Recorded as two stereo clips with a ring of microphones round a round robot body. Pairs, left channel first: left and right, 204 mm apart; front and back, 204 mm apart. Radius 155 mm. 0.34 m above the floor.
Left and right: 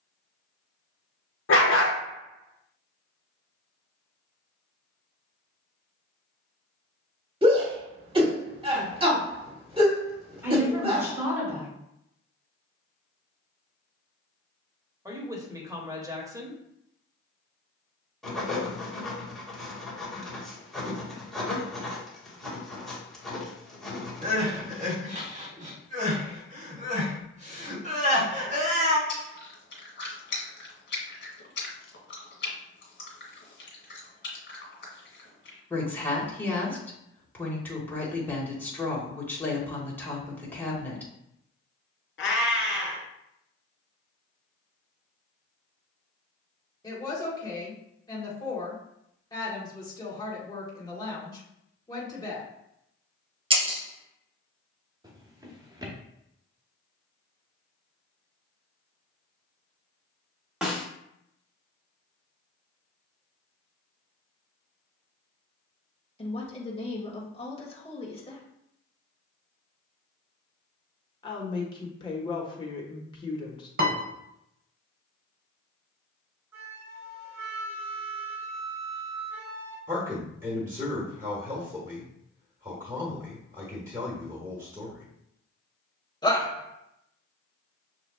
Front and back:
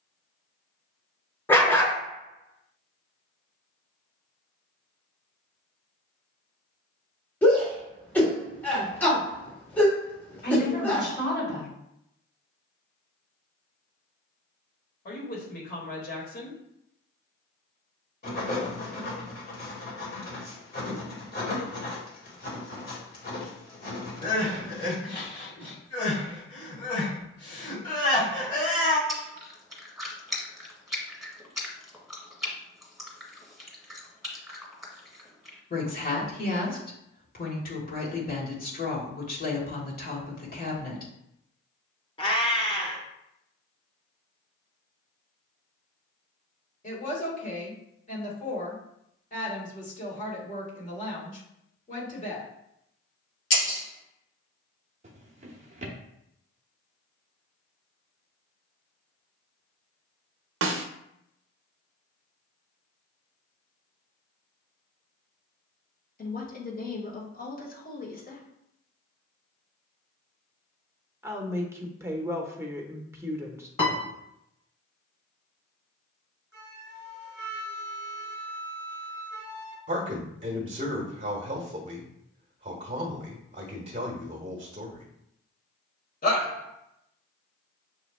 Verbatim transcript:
I never much thought about it. Are you with me, Comrade Jackson? "Briggs's hat?" he asked, pointing to a brightly banded straw which lay upon the top of the cabinet. It was okay, and the four, Adams was still hard at work in the lounge, went to bed. And what in the name of all that's holy is that? I'll make you pay well for your impudence. Hearken and observe how healthily, how calmly I can tell you the whole story. Ah!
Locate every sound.
1.5 s a dog barking: 80° left, 1.3 m
7.4 s a shout: 75° right, 1.6 m
10.4 s a woman speaking: 15° right, 2.5 m
15.1 s a woman speaking: 20° right, 1.6 m
18.2 s writing: straight ahead, 1.9 m
24.2 s crying: 60° right, 1.6 m
29.1 s chewing: 90° left, 1.7 m
35.7 s a woman speaking: 15° left, 1.9 m
42.2 s a cat meowing: 65° left, 1.2 m
46.8 s a woman speaking: 25° left, 1.9 m
53.5 s breaking glass: 25° right, 2.5 m
55.0 s a drawer: 150° right, 0.7 m
60.6 s a snare drum: 175° right, 0.5 m
66.2 s a woman speaking: 35° left, 1.7 m
71.2 s a woman speaking: 120° left, 0.9 m
73.8 s a piano: 60° right, 1.5 m
76.5 s a flute: 165° right, 1.0 m
79.9 s a man speaking: 150° right, 1.2 m
86.2 s a shout: 25° left, 2.0 m